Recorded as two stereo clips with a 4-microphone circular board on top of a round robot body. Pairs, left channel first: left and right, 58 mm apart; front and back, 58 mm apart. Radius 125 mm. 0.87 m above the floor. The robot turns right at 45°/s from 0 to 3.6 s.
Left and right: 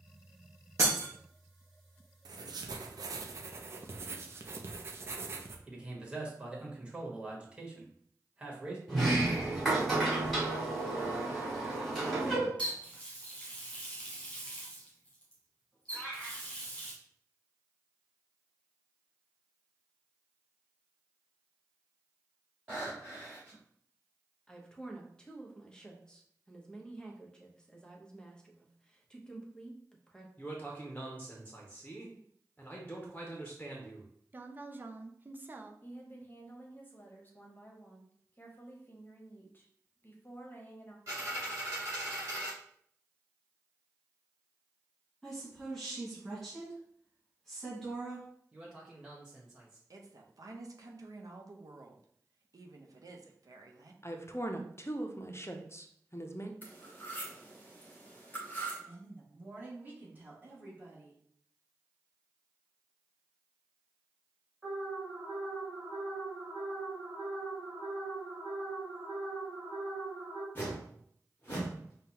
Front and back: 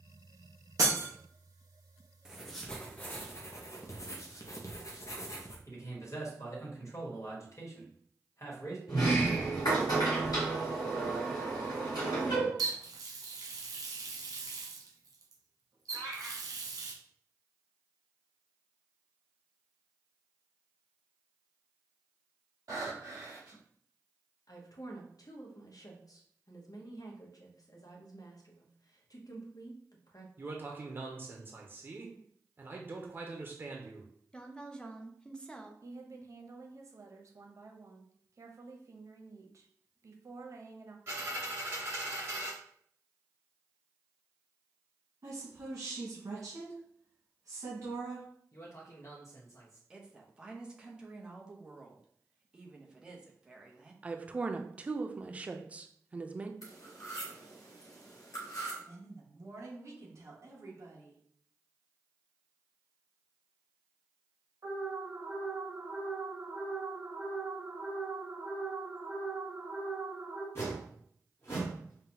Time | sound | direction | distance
0.8 | breaking glass | 140° right | 0.7 m
2.2 | writing | 100° right | 0.5 m
5.7 | a man speaking | 15° right | 1.5 m
8.9 | a sliding door | straight ahead | 1.5 m
12.6 | a running tap | 165° left | 1.1 m
15.9 | a cat meowing | 170° right | 0.6 m
22.7 | breathing | 155° right | 2.5 m
24.5 | a woman speaking | 15° left | 1.0 m
30.4 | a man speaking | 145° left | 0.8 m
34.3 | a woman speaking | 60° right | 0.7 m
35.8 | a woman speaking | 145° left | 0.8 m
41.1 | a dropped coin | 130° right | 2 m
45.2 | a woman speaking | straight behind | 1.5 m
48.5 | a man speaking | 15° right | 0.8 m
49.9 | a woman speaking | 105° right | 0.8 m
54.0 | a woman speaking | 115° left | 0.6 m
56.6 | cutlery clinking | 30° left | 1.1 m
58.9 | a woman speaking | 145° right | 1.4 m
64.6 | an alarm | 155° right | 2 m
70.5 | a whoosh | 40° left | 0.6 m